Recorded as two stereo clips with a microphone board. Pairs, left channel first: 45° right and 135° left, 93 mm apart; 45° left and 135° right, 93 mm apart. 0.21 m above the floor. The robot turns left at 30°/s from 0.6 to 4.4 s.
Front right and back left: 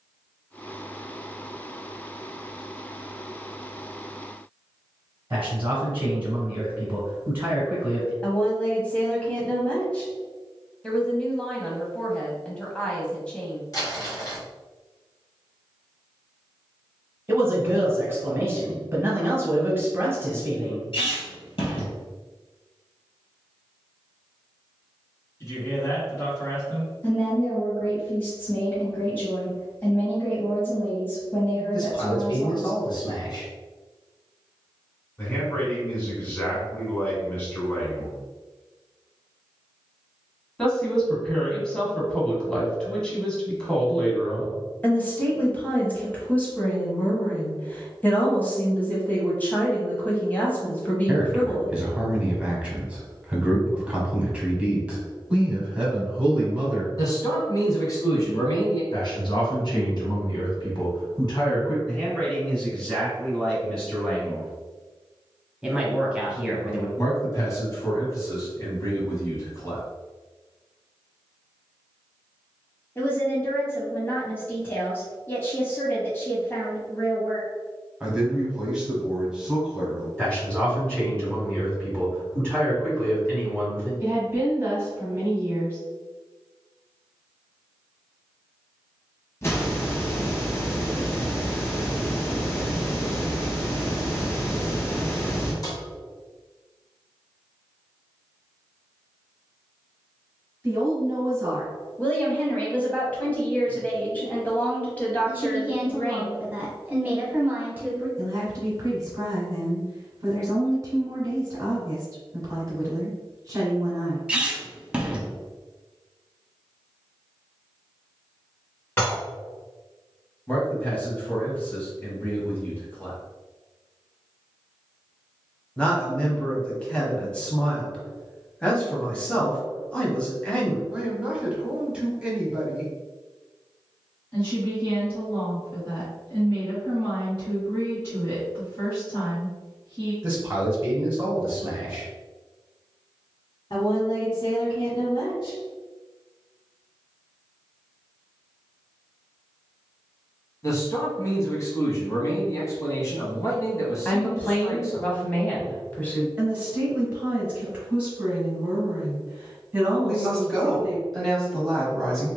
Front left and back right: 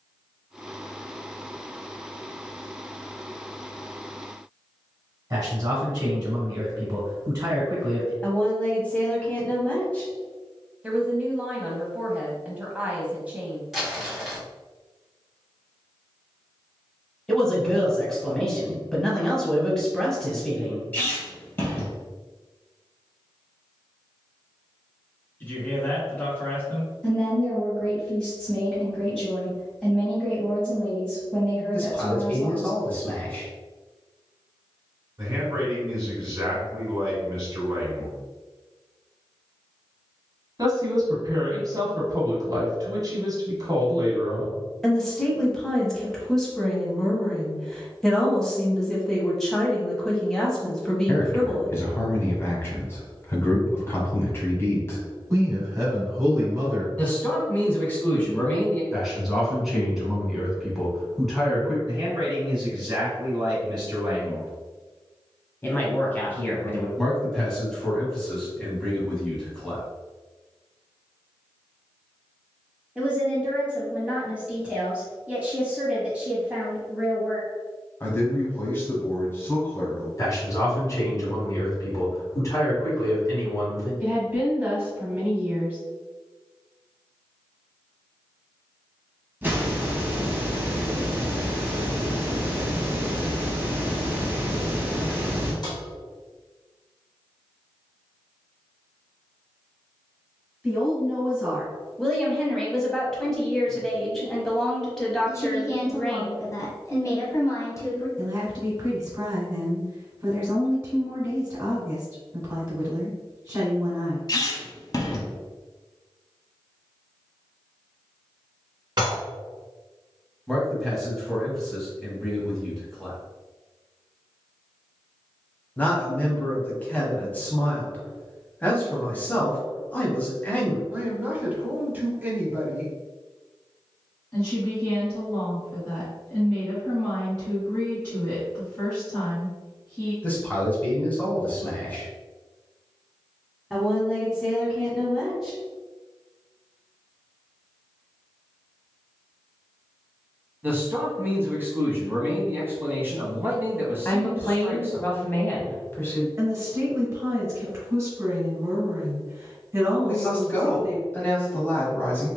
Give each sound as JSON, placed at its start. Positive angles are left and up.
{"t": 5.3, "sound": "a man speaking", "azimuth_deg": -165, "distance_m": 1.6}
{"t": 8.2, "sound": "a woman speaking", "azimuth_deg": 5, "distance_m": 1.0}
{"t": 10.8, "sound": "a woman speaking", "azimuth_deg": -100, "distance_m": 1.0}
{"t": 13.7, "sound": "crumpling", "azimuth_deg": -45, "distance_m": 1.9}
{"t": 17.3, "sound": "a man speaking", "azimuth_deg": 120, "distance_m": 1.1}
{"t": 20.9, "sound": "a squeak", "azimuth_deg": -25, "distance_m": 1.6}
{"t": 25.4, "sound": "a man speaking", "azimuth_deg": -10, "distance_m": 1.8}
{"t": 27.0, "sound": "a woman speaking", "azimuth_deg": -20, "distance_m": 1.2}
{"t": 31.7, "sound": "a man speaking", "azimuth_deg": -25, "distance_m": 1.7}
{"t": 35.2, "sound": "a man speaking", "azimuth_deg": -100, "distance_m": 1.9}
{"t": 40.6, "sound": "a woman speaking", "azimuth_deg": -120, "distance_m": 1.2}
{"t": 44.8, "sound": "a woman speaking", "azimuth_deg": -30, "distance_m": 1.0}
{"t": 51.1, "sound": "a man speaking", "azimuth_deg": 70, "distance_m": 1.1}
{"t": 55.3, "sound": "a man speaking", "azimuth_deg": -160, "distance_m": 1.4}
{"t": 57.0, "sound": "a man speaking", "azimuth_deg": -20, "distance_m": 1.5}
{"t": 58.9, "sound": "a man speaking", "azimuth_deg": -45, "distance_m": 1.6}
{"t": 61.9, "sound": "a man speaking", "azimuth_deg": -115, "distance_m": 1.6}
{"t": 65.6, "sound": "a man speaking", "azimuth_deg": 70, "distance_m": 1.1}
{"t": 67.0, "sound": "a man speaking", "azimuth_deg": -35, "distance_m": 1.6}
{"t": 73.0, "sound": "a woman speaking", "azimuth_deg": -75, "distance_m": 1.5}
{"t": 78.0, "sound": "a man speaking", "azimuth_deg": 65, "distance_m": 1.1}
{"t": 80.2, "sound": "a man speaking", "azimuth_deg": 25, "distance_m": 2.0}
{"t": 84.0, "sound": "a woman speaking", "azimuth_deg": 170, "distance_m": 1.7}
{"t": 89.4, "sound": "a hiss", "azimuth_deg": -80, "distance_m": 1.0}
{"t": 95.6, "sound": "a snare drum", "azimuth_deg": 0, "distance_m": 1.8}
{"t": 100.6, "sound": "a woman speaking", "azimuth_deg": 160, "distance_m": 1.7}
{"t": 102.0, "sound": "a woman speaking", "azimuth_deg": -35, "distance_m": 1.1}
{"t": 105.3, "sound": "a woman speaking", "azimuth_deg": 75, "distance_m": 1.3}
{"t": 108.2, "sound": "a woman speaking", "azimuth_deg": 170, "distance_m": 1.6}
{"t": 114.3, "sound": "a squeak", "azimuth_deg": 60, "distance_m": 0.6}
{"t": 119.0, "sound": "dishes clattering", "azimuth_deg": -110, "distance_m": 1.5}
{"t": 120.5, "sound": "a man speaking", "azimuth_deg": -35, "distance_m": 1.3}
{"t": 125.8, "sound": "a man speaking", "azimuth_deg": 10, "distance_m": 1.0}
{"t": 130.9, "sound": "a man speaking", "azimuth_deg": -170, "distance_m": 1.0}
{"t": 134.3, "sound": "a woman speaking", "azimuth_deg": -10, "distance_m": 1.8}
{"t": 140.2, "sound": "a man speaking", "azimuth_deg": 95, "distance_m": 1.1}
{"t": 143.7, "sound": "a woman speaking", "azimuth_deg": -45, "distance_m": 1.4}
{"t": 150.6, "sound": "a man speaking", "azimuth_deg": -80, "distance_m": 1.2}
{"t": 154.1, "sound": "a woman speaking", "azimuth_deg": 5, "distance_m": 1.0}
{"t": 156.4, "sound": "a woman speaking", "azimuth_deg": -170, "distance_m": 1.8}
{"t": 160.0, "sound": "a woman speaking", "azimuth_deg": 30, "distance_m": 1.4}